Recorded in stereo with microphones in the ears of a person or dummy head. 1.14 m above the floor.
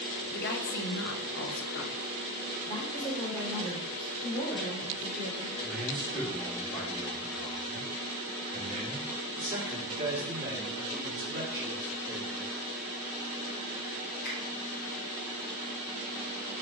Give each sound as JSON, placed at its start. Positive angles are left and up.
{"t": 0.3, "sound": "a woman speaking", "side_deg": 45, "distance_m": 0.7}
{"t": 2.6, "sound": "a woman speaking", "side_deg": 20, "distance_m": 2.5}
{"t": 5.6, "sound": "a man speaking", "side_deg": 10, "distance_m": 3.5}
{"t": 9.3, "sound": "a man speaking", "side_deg": -20, "distance_m": 2.0}
{"t": 14.2, "sound": "a finger snap", "side_deg": 40, "distance_m": 1.8}